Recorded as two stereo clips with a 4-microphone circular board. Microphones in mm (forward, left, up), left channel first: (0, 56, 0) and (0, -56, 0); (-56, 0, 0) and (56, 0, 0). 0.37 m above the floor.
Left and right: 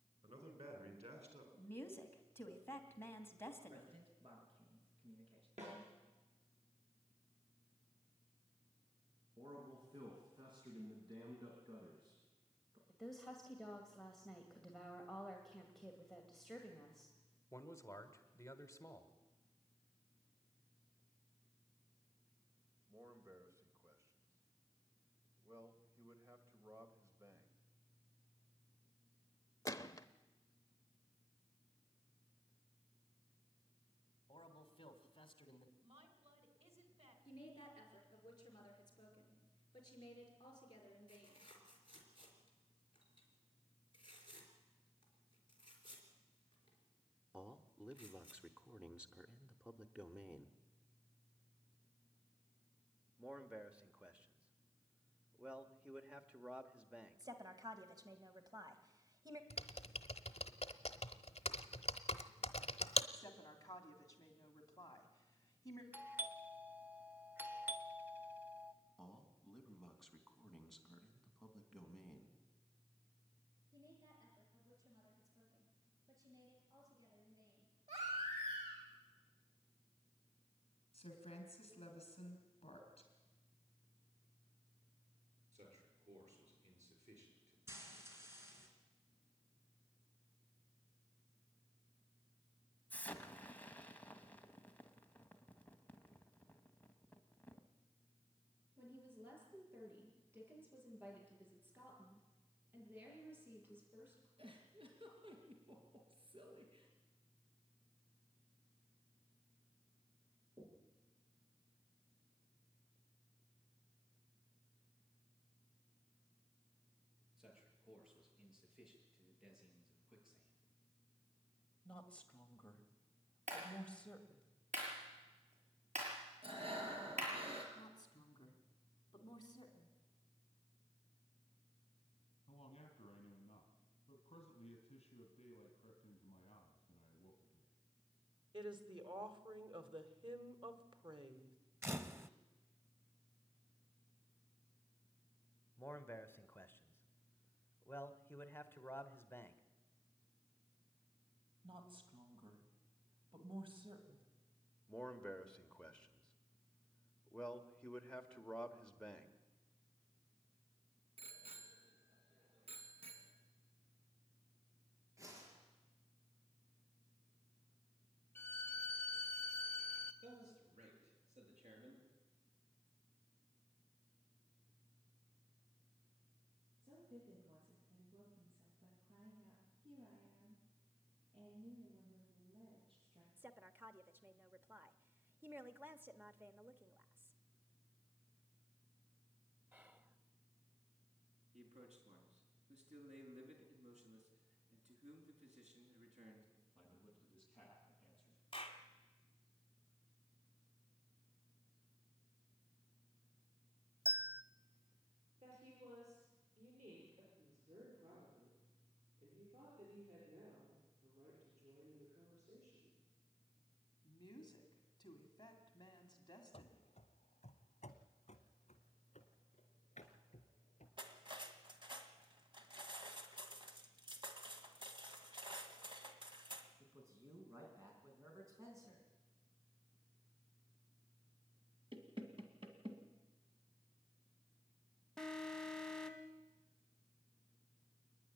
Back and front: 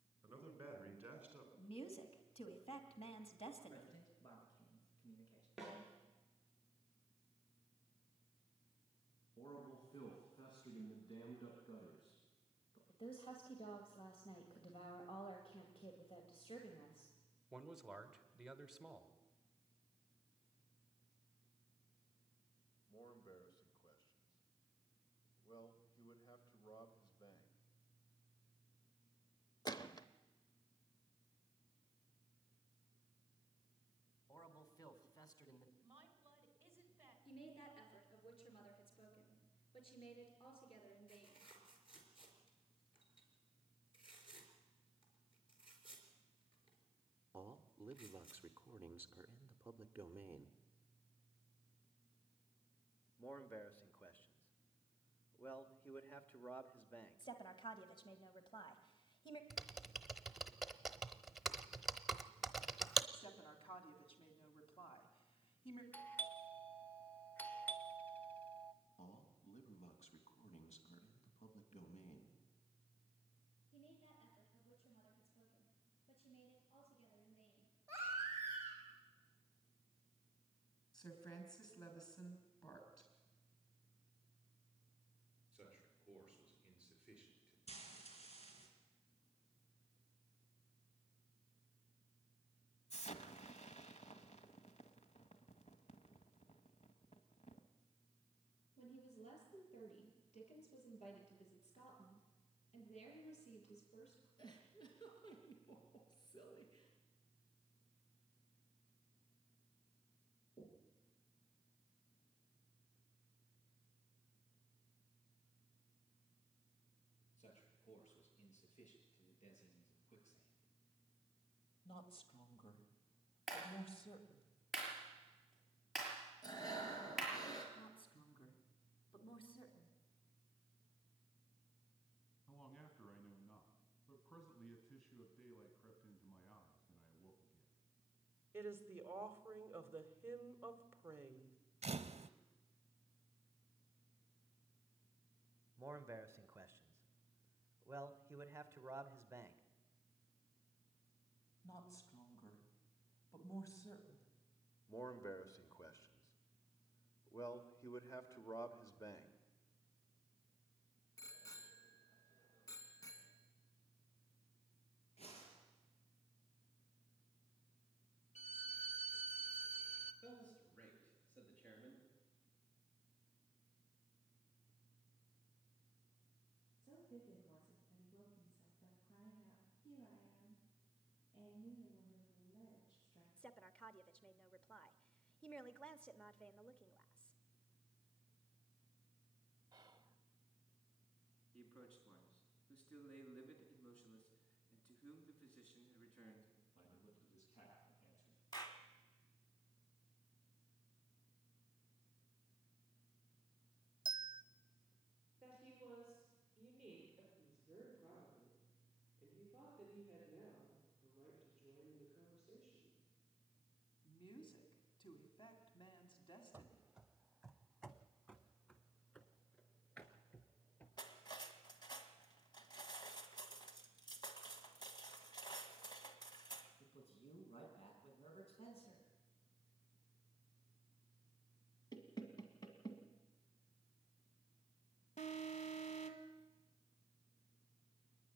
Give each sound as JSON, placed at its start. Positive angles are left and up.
{"t": 0.2, "sound": "a man speaking", "azimuth_deg": -70, "distance_m": 5.0}
{"t": 1.6, "sound": "a woman speaking", "azimuth_deg": 160, "distance_m": 2.5}
{"t": 3.7, "sound": "a man speaking", "azimuth_deg": -130, "distance_m": 6.5}
{"t": 5.6, "sound": "a snare drum", "azimuth_deg": -90, "distance_m": 7.0}
{"t": 9.4, "sound": "a man speaking", "azimuth_deg": -135, "distance_m": 4.0}
{"t": 12.9, "sound": "a woman speaking", "azimuth_deg": 180, "distance_m": 2.5}
{"t": 17.5, "sound": "a man speaking", "azimuth_deg": 75, "distance_m": 1.4}
{"t": 22.9, "sound": "a man speaking", "azimuth_deg": -145, "distance_m": 2.0}
{"t": 29.6, "sound": "a gunshot", "azimuth_deg": 140, "distance_m": 0.8}
{"t": 34.3, "sound": "a man speaking", "azimuth_deg": 125, "distance_m": 2.0}
{"t": 35.8, "sound": "a woman speaking", "azimuth_deg": -70, "distance_m": 3.5}
{"t": 37.2, "sound": "a woman speaking", "azimuth_deg": 140, "distance_m": 5.5}
{"t": 41.1, "sound": "tearing paper", "azimuth_deg": 135, "distance_m": 4.5}
{"t": 47.3, "sound": "a man speaking", "azimuth_deg": -25, "distance_m": 0.9}
{"t": 53.2, "sound": "a man speaking", "azimuth_deg": -145, "distance_m": 1.2}
{"t": 57.2, "sound": "a woman speaking", "azimuth_deg": -140, "distance_m": 2.0}
{"t": 59.5, "sound": "typing on a keyboard", "azimuth_deg": 90, "distance_m": 0.9}
{"t": 63.1, "sound": "a woman speaking", "azimuth_deg": 145, "distance_m": 3.0}
{"t": 65.9, "sound": "a doorbell", "azimuth_deg": -130, "distance_m": 1.3}
{"t": 69.0, "sound": "a man speaking", "azimuth_deg": 180, "distance_m": 3.0}
{"t": 73.7, "sound": "a woman speaking", "azimuth_deg": -150, "distance_m": 8.5}
{"t": 77.9, "sound": "a baby crying", "azimuth_deg": -65, "distance_m": 6.0}
{"t": 80.9, "sound": "a woman speaking", "azimuth_deg": 125, "distance_m": 5.0}
{"t": 85.5, "sound": "a man speaking", "azimuth_deg": -80, "distance_m": 7.0}
{"t": 87.7, "sound": "frying", "azimuth_deg": -155, "distance_m": 4.0}
{"t": 92.9, "sound": "an explosion", "azimuth_deg": 165, "distance_m": 1.3}
{"t": 98.8, "sound": "a woman speaking", "azimuth_deg": -160, "distance_m": 7.5}
{"t": 104.4, "sound": "a giggle", "azimuth_deg": -130, "distance_m": 4.0}
{"t": 110.6, "sound": "knocking", "azimuth_deg": -145, "distance_m": 6.0}
{"t": 117.4, "sound": "a man speaking", "azimuth_deg": -175, "distance_m": 7.0}
{"t": 121.8, "sound": "a woman speaking", "azimuth_deg": 170, "distance_m": 2.0}
{"t": 123.5, "sound": "a clap", "azimuth_deg": -90, "distance_m": 6.5}
{"t": 126.4, "sound": "breathing", "azimuth_deg": -125, "distance_m": 3.5}
{"t": 127.8, "sound": "a woman speaking", "azimuth_deg": 140, "distance_m": 3.0}
{"t": 132.5, "sound": "a man speaking", "azimuth_deg": 110, "distance_m": 2.5}
{"t": 138.5, "sound": "a woman speaking", "azimuth_deg": -65, "distance_m": 1.8}
{"t": 141.8, "sound": "a camera shutter", "azimuth_deg": -20, "distance_m": 0.9}
{"t": 145.8, "sound": "a man speaking", "azimuth_deg": 40, "distance_m": 1.1}
{"t": 151.6, "sound": "a woman speaking", "azimuth_deg": -120, "distance_m": 2.5}
{"t": 154.9, "sound": "a man speaking", "azimuth_deg": 165, "distance_m": 1.4}
{"t": 161.2, "sound": "a bicycle bell", "azimuth_deg": -120, "distance_m": 2.5}
{"t": 165.2, "sound": "a whoosh", "azimuth_deg": -155, "distance_m": 6.0}
{"t": 168.3, "sound": "a violin", "azimuth_deg": 165, "distance_m": 1.1}
{"t": 170.2, "sound": "a man speaking", "azimuth_deg": -105, "distance_m": 8.0}
{"t": 176.8, "sound": "a woman speaking", "azimuth_deg": -115, "distance_m": 8.0}
{"t": 183.4, "sound": "a woman speaking", "azimuth_deg": -115, "distance_m": 1.0}
{"t": 189.7, "sound": "whispering", "azimuth_deg": -25, "distance_m": 1.3}
{"t": 191.5, "sound": "a man speaking", "azimuth_deg": -100, "distance_m": 5.0}
{"t": 196.8, "sound": "a man speaking", "azimuth_deg": 170, "distance_m": 10.0}
{"t": 198.5, "sound": "a clap", "azimuth_deg": 130, "distance_m": 1.7}
{"t": 204.1, "sound": "a bell", "azimuth_deg": -25, "distance_m": 0.5}
{"t": 205.4, "sound": "a woman speaking", "azimuth_deg": -80, "distance_m": 7.0}
{"t": 207.4, "sound": "a woman speaking", "azimuth_deg": -85, "distance_m": 8.0}
{"t": 214.0, "sound": "a woman speaking", "azimuth_deg": 140, "distance_m": 2.0}
{"t": 216.5, "sound": "running footsteps", "azimuth_deg": 70, "distance_m": 0.8}
{"t": 221.0, "sound": "cutlery clinking", "azimuth_deg": -130, "distance_m": 1.7}
{"t": 226.8, "sound": "a man speaking", "azimuth_deg": -150, "distance_m": 4.0}
{"t": 231.9, "sound": "knocking", "azimuth_deg": -125, "distance_m": 1.9}
{"t": 235.2, "sound": "an alarm", "azimuth_deg": 175, "distance_m": 1.6}